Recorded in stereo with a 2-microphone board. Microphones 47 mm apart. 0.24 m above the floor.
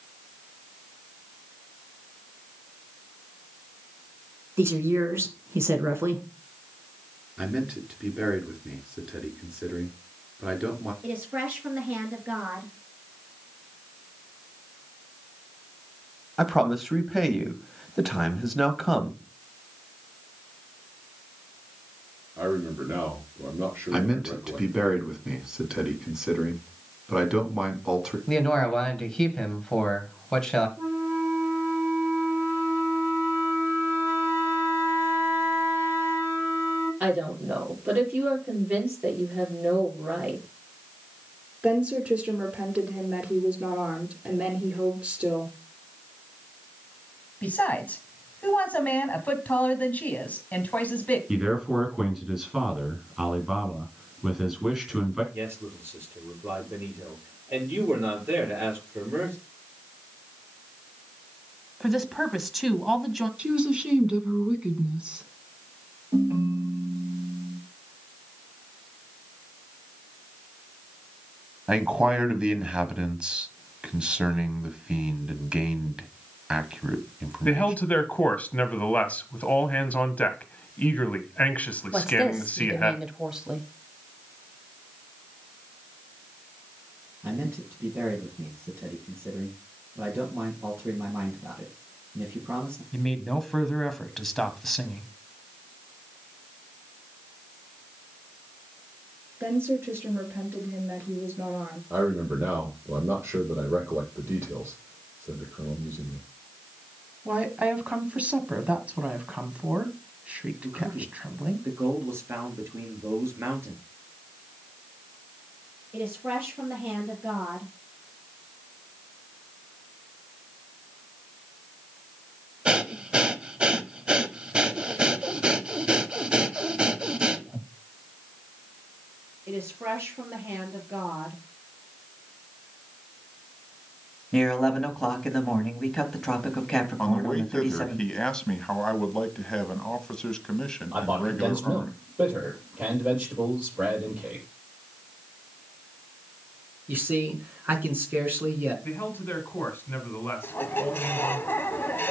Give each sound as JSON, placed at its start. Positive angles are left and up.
{"t": 4.6, "sound": "a woman speaking", "side_deg": -65, "distance_m": 2.5}
{"t": 7.4, "sound": "a man speaking", "side_deg": -20, "distance_m": 3.5}
{"t": 11.0, "sound": "a woman speaking", "side_deg": -35, "distance_m": 4.0}
{"t": 16.4, "sound": "a man speaking", "side_deg": 0, "distance_m": 1.4}
{"t": 22.4, "sound": "a man speaking", "side_deg": -55, "distance_m": 4.5}
{"t": 23.9, "sound": "a man speaking", "side_deg": -15, "distance_m": 2.5}
{"t": 28.3, "sound": "a man speaking", "side_deg": 10, "distance_m": 1.7}
{"t": 30.8, "sound": "a flute", "side_deg": -60, "distance_m": 5.0}
{"t": 37.0, "sound": "a woman speaking", "side_deg": -35, "distance_m": 6.0}
{"t": 41.6, "sound": "a woman speaking", "side_deg": -25, "distance_m": 3.0}
{"t": 47.4, "sound": "a woman speaking", "side_deg": 35, "distance_m": 1.9}
{"t": 51.3, "sound": "a man speaking", "side_deg": -10, "distance_m": 3.5}
{"t": 55.3, "sound": "a man speaking", "side_deg": -50, "distance_m": 6.0}
{"t": 61.8, "sound": "a woman speaking", "side_deg": -5, "distance_m": 1.4}
{"t": 63.4, "sound": "a woman speaking", "side_deg": -20, "distance_m": 1.9}
{"t": 66.1, "sound": "a ringtone", "side_deg": -60, "distance_m": 2.5}
{"t": 71.7, "sound": "a man speaking", "side_deg": -20, "distance_m": 1.2}
{"t": 77.5, "sound": "a man speaking", "side_deg": 35, "distance_m": 1.1}
{"t": 81.9, "sound": "a woman speaking", "side_deg": -15, "distance_m": 1.6}
{"t": 87.2, "sound": "a man speaking", "side_deg": -55, "distance_m": 6.5}
{"t": 92.9, "sound": "a man speaking", "side_deg": 5, "distance_m": 1.4}
{"t": 99.4, "sound": "a woman speaking", "side_deg": -50, "distance_m": 4.5}
{"t": 101.9, "sound": "a man speaking", "side_deg": -55, "distance_m": 7.0}
{"t": 107.2, "sound": "a woman speaking", "side_deg": -30, "distance_m": 1.5}
{"t": 110.6, "sound": "a man speaking", "side_deg": -65, "distance_m": 3.5}
{"t": 115.9, "sound": "a woman speaking", "side_deg": -45, "distance_m": 6.0}
{"t": 122.7, "sound": "breathing", "side_deg": -20, "distance_m": 0.8}
{"t": 129.5, "sound": "a woman speaking", "side_deg": -55, "distance_m": 4.5}
{"t": 134.3, "sound": "a man speaking", "side_deg": 5, "distance_m": 1.7}
{"t": 137.0, "sound": "a man speaking", "side_deg": 15, "distance_m": 1.1}
{"t": 140.9, "sound": "a man speaking", "side_deg": -30, "distance_m": 6.0}
{"t": 146.9, "sound": "a man speaking", "side_deg": -40, "distance_m": 3.5}
{"t": 148.8, "sound": "a man speaking", "side_deg": 50, "distance_m": 2.5}
{"t": 150.4, "sound": "a squeak", "side_deg": 50, "distance_m": 0.6}